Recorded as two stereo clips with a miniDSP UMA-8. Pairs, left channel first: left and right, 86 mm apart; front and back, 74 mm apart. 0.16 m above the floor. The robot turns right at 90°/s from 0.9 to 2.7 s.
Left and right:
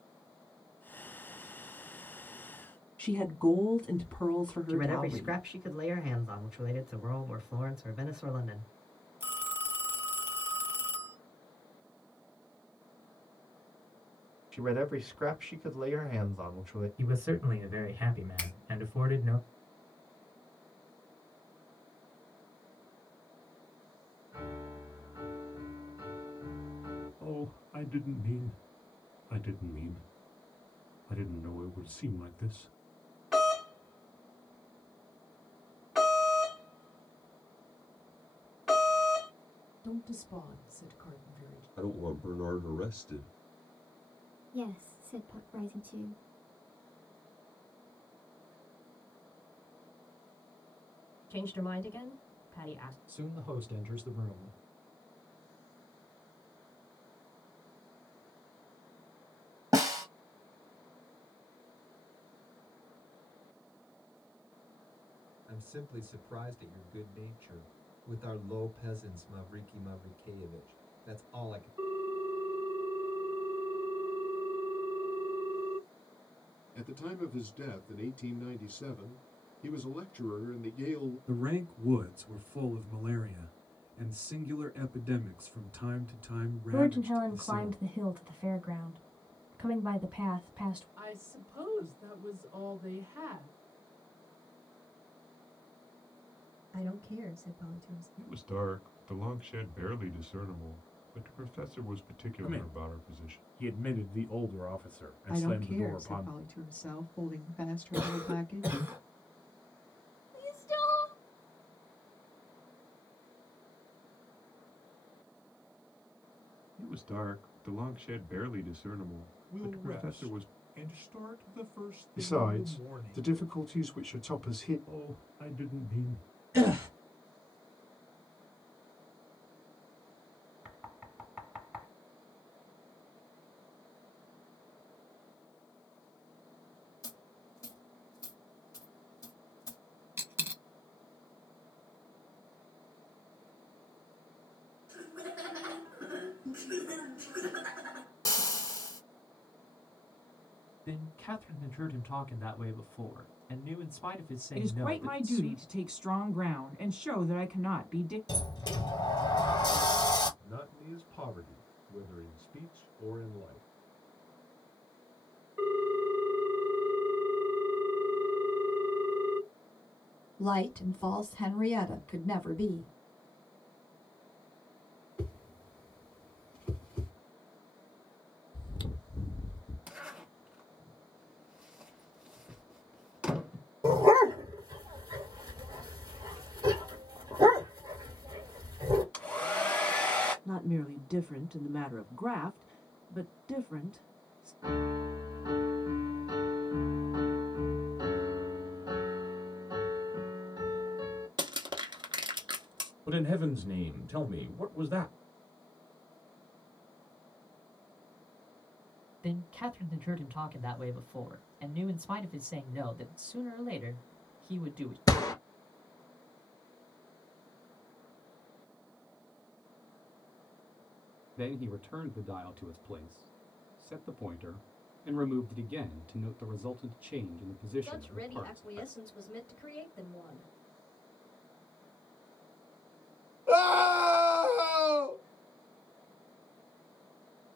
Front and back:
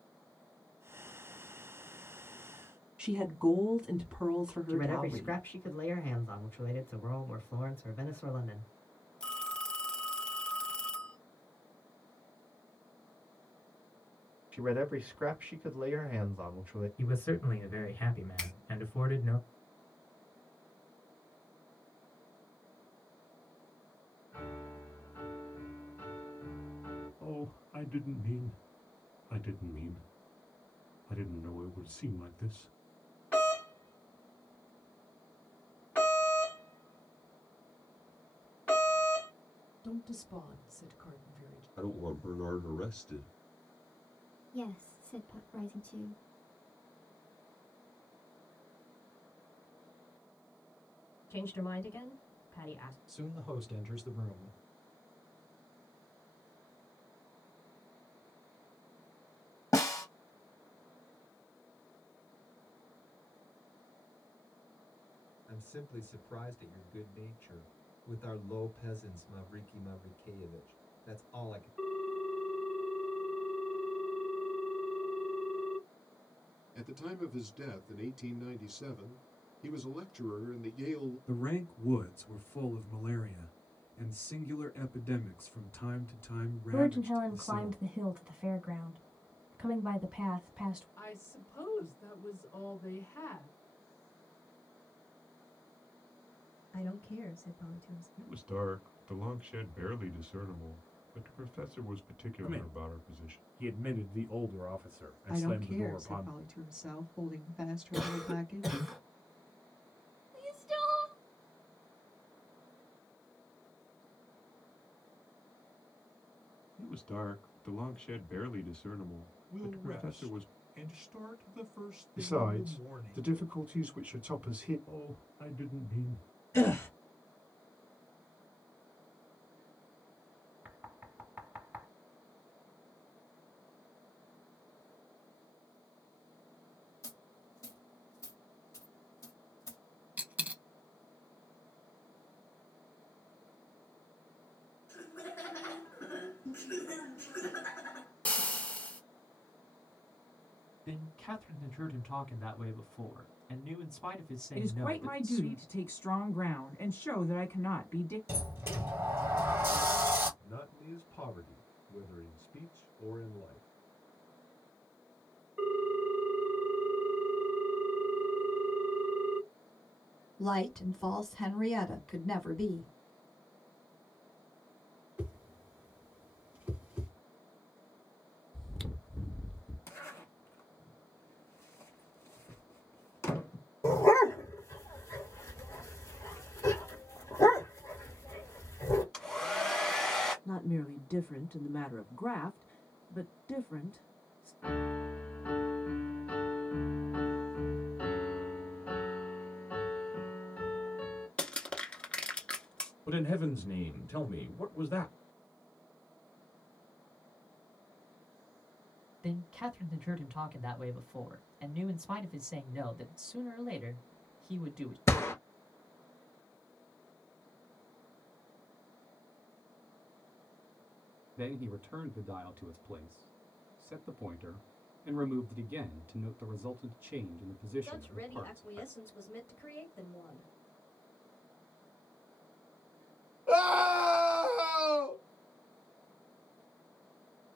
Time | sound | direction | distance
3.0 | a woman speaking | 130° left | 1.3 m
4.7 | a man speaking | 15° right | 1.7 m
9.2 | a phone ringing | 60° right | 0.6 m
14.5 | a man speaking | 165° right | 1.2 m
17.0 | a man speaking | 35° right | 1.9 m
18.4 | a finger snap | 55° left | 0.8 m
24.3 | a piano | 50° right | 1.9 m
27.2 | a man speaking | 45° left | 1.2 m
33.3 | a doorbell | straight ahead | 2 m
39.8 | a woman speaking | 80° left | 1.1 m
41.8 | a man speaking | 50° left | 1.5 m
44.5 | a woman speaking | 45° right | 1.4 m
51.3 | a woman speaking | 35° left | 1.4 m
53.1 | a man speaking | 100° right | 1.5 m
59.7 | a snare drum | 40° right | 1.4 m
65.5 | a man speaking | 40° right | 2 m
71.8 | a ringtone | 80° right | 0.6 m
76.8 | a man speaking | 110° left | 1.2 m
81.3 | a man speaking | 35° right | 1.4 m
86.7 | a woman speaking | 130° right | 1.0 m
91.0 | a woman speaking | 40° right | 1.6 m
96.7 | a woman speaking | 45° right | 2 m
98.2 | a man speaking | 145° right | 1.0 m
102.4 | a man speaking | 140° left | 1.1 m
105.3 | a woman speaking | 120° left | 1.0 m
107.9 | a cough | 95° right | 1.1 m
110.3 | crying | 100° left | 0.5 m
116.8 | a man speaking | 50° right | 1.0 m
119.5 | a man speaking | 115° right | 1.2 m
122.2 | a man speaking | 170° left | 1.0 m
124.9 | a man speaking | 20° left | 1.3 m
126.5 | a gasp | 40° right | 1.8 m
130.7 | knocking | 160° right | 1.3 m
137.0 | a dropped coin | 40° left | 0.9 m
140.2 | a dropped coin | 130° right | 0.6 m
144.9 | laughter | 40° right | 2 m
148.2 | frying | 60° left | 0.8 m
150.9 | a man speaking | 70° left | 1.4 m
154.6 | a woman speaking | 15° right | 1.2 m
158.3 | a sliding door | 125° left | 0.8 m
160.4 | a man speaking | 30° left | 1.8 m
165.6 | a ringtone | 130° right | 0.9 m
170.4 | a woman speaking | 75° left | 1.1 m
175.2 | a whoosh | 145° left | 1.4 m
178.5 | chewing | 85° left | 0.6 m
179.9 | a zipper | 25° right | 1.2 m
183.8 | a dog barking | 45° right | 1.2 m
189.1 | a hair dryer | 60° left | 1.0 m
190.4 | a woman speaking | 20° right | 1.1 m
194.6 | a piano | 65° right | 0.6 m
201.4 | crushing | 70° right | 0.7 m
203.1 | a man speaking | 40° right | 1.5 m
209.2 | a man speaking | 125° right | 1.0 m
215.1 | a gunshot | 50° left | 0.7 m
221.4 | a man speaking | 145° right | 1.1 m
227.8 | a woman speaking | 25° left | 1.5 m
233.5 | a scream | 130° right | 1.2 m